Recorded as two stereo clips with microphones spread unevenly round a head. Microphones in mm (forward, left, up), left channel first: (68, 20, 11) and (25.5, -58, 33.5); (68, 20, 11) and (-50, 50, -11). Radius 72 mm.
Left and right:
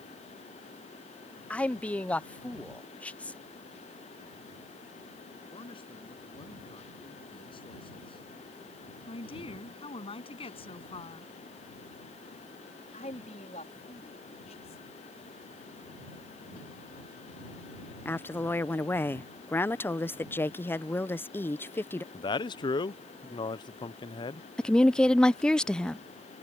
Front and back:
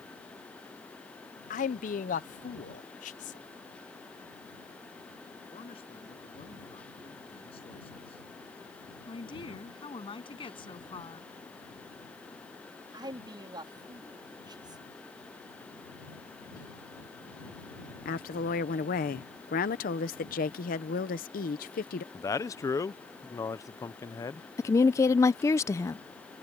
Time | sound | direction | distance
1.5 | a man speaking | 20° right | ?
5.5 | a man speaking | 30° left | ?
9.1 | a woman speaking | 35° left | ?
12.9 | a man speaking | 105° left | ?
18.1 | a woman speaking | 10° right | ?
22.1 | a man speaking | 25° left | ?
24.6 | a woman speaking | 40° right | ?